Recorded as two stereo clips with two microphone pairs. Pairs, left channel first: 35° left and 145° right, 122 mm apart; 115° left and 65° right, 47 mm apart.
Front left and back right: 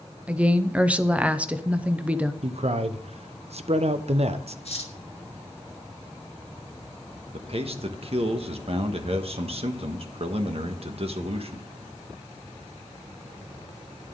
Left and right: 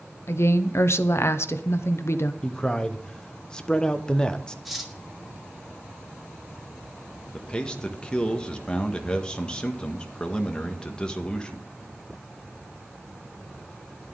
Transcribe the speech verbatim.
Again Ursula asked if nothing could be done. He cried, "Spread out the nets." The paste that kills is bound to have some symptoms preliminary to dissolution.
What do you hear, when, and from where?
0.3 s a woman speaking: 140° left, 0.8 m
2.4 s a man speaking: 175° right, 0.9 m
4.7 s cutlery clinking: 20° left, 1.5 m
7.3 s a man speaking: 175° right, 1.4 m